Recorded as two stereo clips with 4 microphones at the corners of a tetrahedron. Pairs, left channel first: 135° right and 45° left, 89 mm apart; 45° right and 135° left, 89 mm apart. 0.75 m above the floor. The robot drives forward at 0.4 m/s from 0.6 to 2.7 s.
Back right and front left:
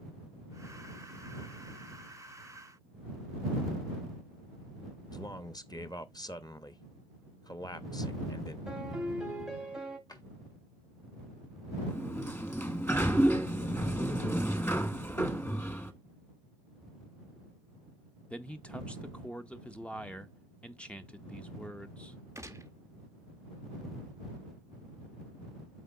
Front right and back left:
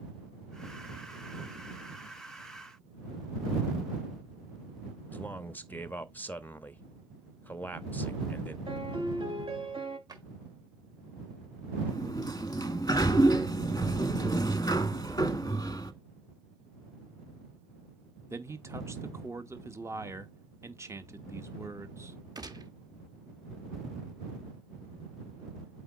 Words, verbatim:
His lungs gave up suddenly, collapsing and then... Then he touched the chords of his lyre and chanted these words.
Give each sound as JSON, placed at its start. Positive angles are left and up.
{"t": 5.1, "sound": "a man speaking", "azimuth_deg": -110, "distance_m": 0.7}
{"t": 8.7, "sound": "a piano", "azimuth_deg": 125, "distance_m": 1.5}
{"t": 10.1, "sound": "a drawer", "azimuth_deg": 180, "distance_m": 1.7}
{"t": 11.9, "sound": "a sliding door", "azimuth_deg": -75, "distance_m": 0.9}
{"t": 18.3, "sound": "a man speaking", "azimuth_deg": 155, "distance_m": 0.8}
{"t": 22.4, "sound": "a gunshot", "azimuth_deg": 100, "distance_m": 0.8}